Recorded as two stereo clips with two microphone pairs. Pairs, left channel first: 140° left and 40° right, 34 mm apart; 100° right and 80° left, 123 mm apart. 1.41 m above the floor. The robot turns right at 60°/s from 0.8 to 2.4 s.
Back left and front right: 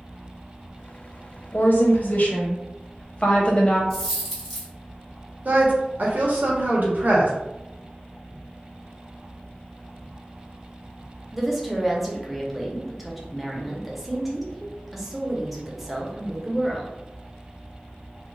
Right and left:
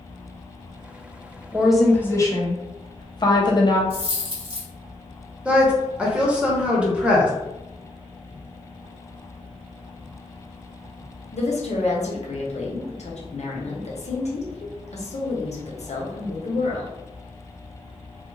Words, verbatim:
Oars in position. Five of the knot. Guys, I feel somehow depressed. The visitor answered agreeably, with a touch of merriment that seemed to indicate a soul at ease with itself and with the world.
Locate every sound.
1.5 s a woman speaking: 150° left, 0.7 m; by 3.8 s 155° right, 0.7 m
3.9 s a dropped coin: 65° left, 1.1 m
5.5 s a woman speaking: straight ahead, 0.8 m
11.3 s a woman speaking: 120° right, 0.7 m